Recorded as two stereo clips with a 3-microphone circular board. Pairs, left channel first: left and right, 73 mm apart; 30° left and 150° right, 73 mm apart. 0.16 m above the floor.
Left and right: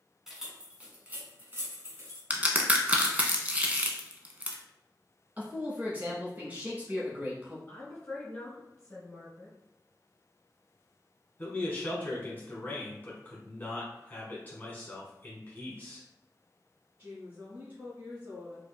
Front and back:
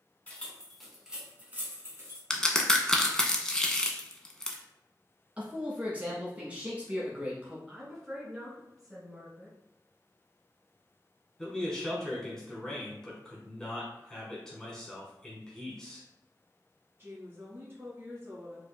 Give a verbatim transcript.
A fool, for example, thinks Shakespeare a great poet. I'm afraid not, said Margaret. Built me a shelter against the rain, but could not have it to myself in peace. Jane was only twelve years old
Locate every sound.
0.3 s keys jangling: 10° right, 1.1 m; by 2.2 s 120° right, 1.4 m
2.3 s a crack: 45° right, 0.6 m
5.4 s a man speaking: 110° right, 1.0 m
7.7 s a woman speaking: 135° left, 1.3 m
11.4 s a man speaking: 100° left, 1.1 m
17.0 s a woman speaking: 135° right, 1.4 m